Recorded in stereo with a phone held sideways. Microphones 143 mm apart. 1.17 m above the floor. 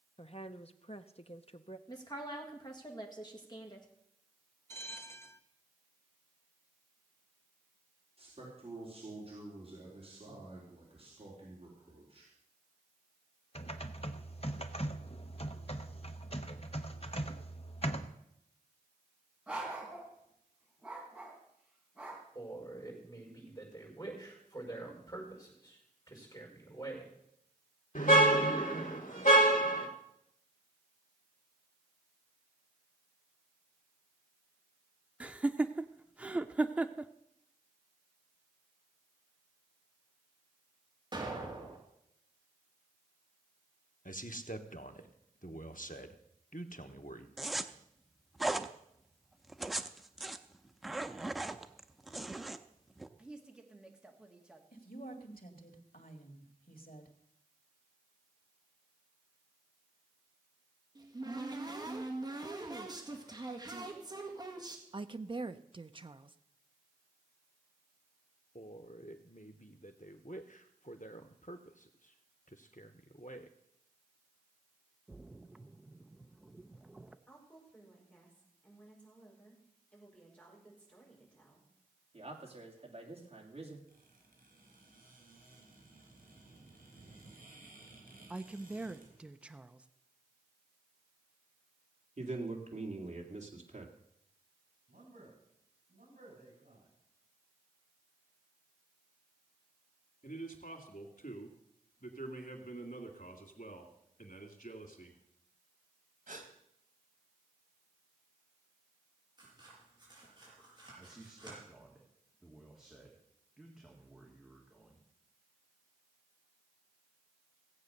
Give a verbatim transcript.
Her hand was pressed against her breast. Miss Carlyle compressed her lips as she scanned it. Spectral soldier was at his side like a stalking reproach. Or it may be that they wish, for their own purposes, to scare me away. As he stepped on it, the whale said, "Do tell me where you..." I used to get them mixed up with each other. "If you are contented, I am," he said. I can bear it, dear Charles. Or it may be that they wish, for their own purposes, to scare me away. I'll pull through, I guess, and when it's all over, it will be a jolly good story to tell. The officers had by this time risen. I can bear it, dear Charles. He then looked meaningly at Missus Penn. Lumber, lumber, they cried. And it is possible, too, that there may have been another cause as well, and that is jealousy. As he stepped on it, the whale said, "Do tell me where you are going."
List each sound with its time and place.
0.2 s a woman speaking: 45° left (ahead or behind), 0.8 m
1.9 s a woman speaking: 30° left (ahead or behind), 1.7 m
4.7 s a bell: 20° left (ahead or behind), 0.8 m
8.2 s a man speaking: 45° right (ahead or behind), 4 m
13.6 s typing on a keyboard: 45° left (ahead or behind), 0.8 m
19.5 s a dog barking: 5° right (ahead or behind), 3.5 m
22.4 s a man speaking: 25° left (ahead or behind), 5.5 m
27.9 s a car horn: 70° left (ahead or behind), 2 m
35.2 s laughter: 10° right (ahead or behind), 0.5 m
41.1 s an explosion: 30° right (ahead or behind), 2 m
44.0 s a man speaking: 70° left (ahead or behind), 1.1 m
47.4 s a zipper: centre (ahead or behind), 0.7 m
53.2 s a woman speaking: 5° right (ahead or behind), 1.9 m
54.7 s a woman speaking: 85° left, 2 m
61.0 s a cupboard door: 30° right (ahead or behind), 1.8 m
64.9 s a woman speaking: 35° right (ahead or behind), 0.7 m
68.5 s a man speaking: 65° left (ahead or behind), 0.7 m
75.1 s a splash: 5° right (ahead or behind), 0.5 m
77.3 s a woman speaking: 10° left (ahead or behind), 5 m
82.1 s a man speaking: 45° right (ahead or behind), 3 m
83.9 s a squeak: 85° right, 5.5 m
88.3 s a woman speaking: 10° right (ahead or behind), 0.7 m
92.2 s a man speaking: 55° right (ahead or behind), 2.5 m
94.9 s a man speaking: 75° right (ahead or behind), 10 m
100.2 s a man speaking: 75° left (ahead or behind), 2.5 m
106.3 s a gasp: 75° right (ahead or behind), 2 m
109.4 s scissors: 30° right (ahead or behind), 6 m
111.0 s a man speaking: 5° right (ahead or behind), 2 m